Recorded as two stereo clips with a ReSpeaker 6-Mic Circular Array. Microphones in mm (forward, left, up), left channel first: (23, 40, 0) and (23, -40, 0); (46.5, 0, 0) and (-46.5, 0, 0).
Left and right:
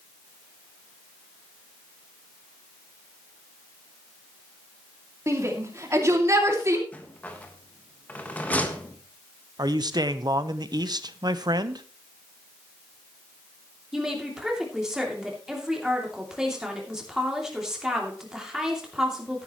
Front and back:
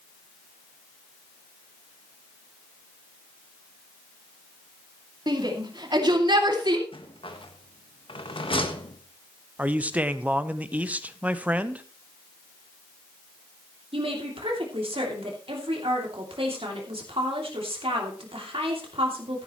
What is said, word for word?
Leaving, and you'll never see... Are you staying long in the East, my friend? You may be perfectly certain that every article placed on it was polished or scoured to the highest possible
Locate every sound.
5.3 s a shout: 140° right, 2.5 m
6.9 s a rattle: 20° left, 1.4 m
9.6 s a man speaking: 110° right, 0.8 m
13.9 s a woman speaking: 175° right, 2.5 m